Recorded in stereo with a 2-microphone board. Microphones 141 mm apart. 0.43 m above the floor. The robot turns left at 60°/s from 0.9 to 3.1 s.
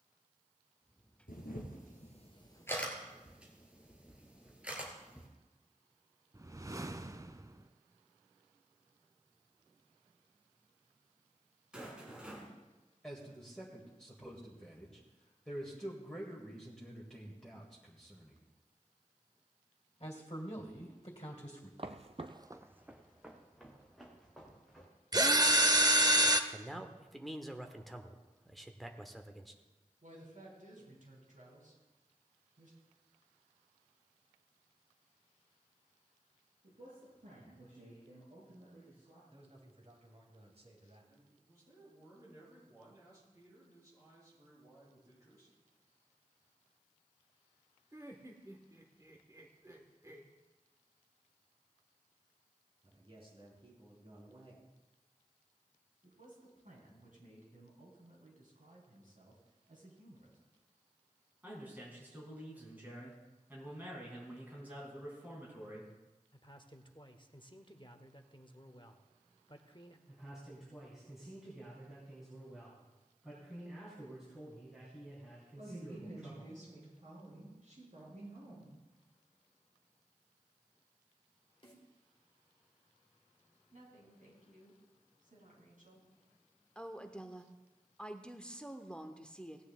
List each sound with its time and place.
1.3 s a camera shutter: 80° left, 2 m; by 5.3 s 10° right (ahead or behind), 2 m
6.3 s a whoosh: 25° right (ahead or behind), 0.6 m
11.7 s a rattle: 10° right (ahead or behind), 3 m
13.0 s a man speaking: 5° left (ahead or behind), 1.7 m
20.0 s a man speaking: 40° left (ahead or behind), 2.5 m
21.8 s footsteps: 40° right (ahead or behind), 0.7 m; by 24.9 s centre (ahead or behind), 4 m
25.1 s a drill: 25° right (ahead or behind), 0.6 m
26.5 s a man speaking: centre (ahead or behind), 1.0 m
30.0 s a man speaking: 65° right (ahead or behind), 3.5 m
36.6 s a man speaking: 75° right (ahead or behind), 6 m
39.3 s a man speaking: 45° right (ahead or behind), 2.5 m
41.1 s a man speaking: 25° right (ahead or behind), 7.5 m
47.9 s laughter: 25° right (ahead or behind), 1.1 m
52.8 s a man speaking: 40° right (ahead or behind), 4.5 m
56.0 s a man speaking: 70° right (ahead or behind), 4 m
61.4 s a man speaking: 15° right (ahead or behind), 4 m
66.3 s a man speaking: 35° left (ahead or behind), 0.9 m
70.1 s a man speaking: 5° right (ahead or behind), 4 m
75.6 s a woman speaking: 60° right (ahead or behind), 7 m
81.6 s a snare drum: 40° left (ahead or behind), 1.9 m
83.7 s a woman speaking: 65° right (ahead or behind), 3.5 m
86.8 s a woman speaking: 5° left (ahead or behind), 0.8 m